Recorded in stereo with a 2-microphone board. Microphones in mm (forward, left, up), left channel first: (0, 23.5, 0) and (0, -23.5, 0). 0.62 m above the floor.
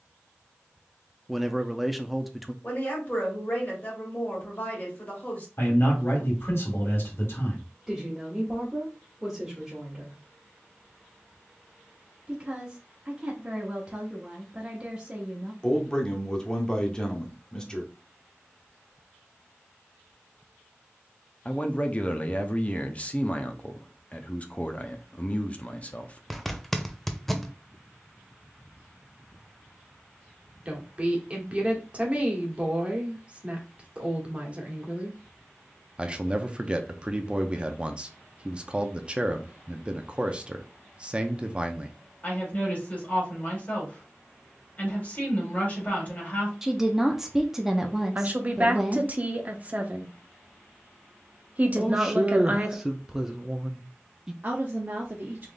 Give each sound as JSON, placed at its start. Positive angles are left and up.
{"t": 1.3, "sound": "a man speaking", "side_deg": -5, "distance_m": 0.5}
{"t": 2.6, "sound": "a woman speaking", "side_deg": 40, "distance_m": 2.5}
{"t": 5.6, "sound": "a man speaking", "side_deg": 55, "distance_m": 2.0}
{"t": 7.9, "sound": "a woman speaking", "side_deg": -10, "distance_m": 1.9}
{"t": 12.3, "sound": "a woman speaking", "side_deg": -20, "distance_m": 1.1}
{"t": 15.6, "sound": "a man speaking", "side_deg": 15, "distance_m": 1.1}
{"t": 21.4, "sound": "a man speaking", "side_deg": 30, "distance_m": 0.6}
{"t": 26.3, "sound": "a zipper", "side_deg": 5, "distance_m": 0.6}
{"t": 30.6, "sound": "a woman speaking", "side_deg": -25, "distance_m": 1.4}
{"t": 36.0, "sound": "a man speaking", "side_deg": -25, "distance_m": 0.6}
{"t": 42.2, "sound": "a woman speaking", "side_deg": 35, "distance_m": 2.5}
{"t": 46.6, "sound": "a woman speaking", "side_deg": -10, "distance_m": 0.8}
{"t": 48.1, "sound": "a woman speaking", "side_deg": -35, "distance_m": 0.9}
{"t": 51.8, "sound": "a man speaking", "side_deg": -10, "distance_m": 0.6}
{"t": 54.4, "sound": "a woman speaking", "side_deg": -40, "distance_m": 0.7}